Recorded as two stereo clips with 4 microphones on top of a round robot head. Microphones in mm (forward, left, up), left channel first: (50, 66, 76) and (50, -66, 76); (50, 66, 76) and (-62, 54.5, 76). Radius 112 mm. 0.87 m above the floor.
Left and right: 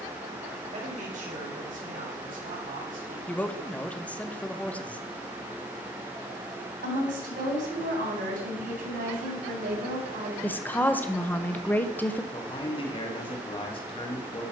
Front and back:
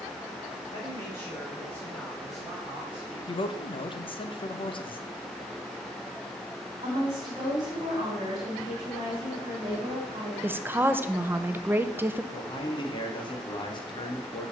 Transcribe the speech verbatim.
He wrote a note and sent for the horses. Amongst those who were honored in patronizing her labor of politics, this caused Muhammad great difficulty.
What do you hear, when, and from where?
0.7 s a man speaking: 65° right, 4 m; by 3.2 s 95° right, 3 m
3.3 s a man speaking: 15° left, 1.1 m
6.8 s a woman speaking: 110° right, 3.5 m
10.4 s a woman speaking: 145° left, 0.8 m
12.3 s a man speaking: 45° left, 2 m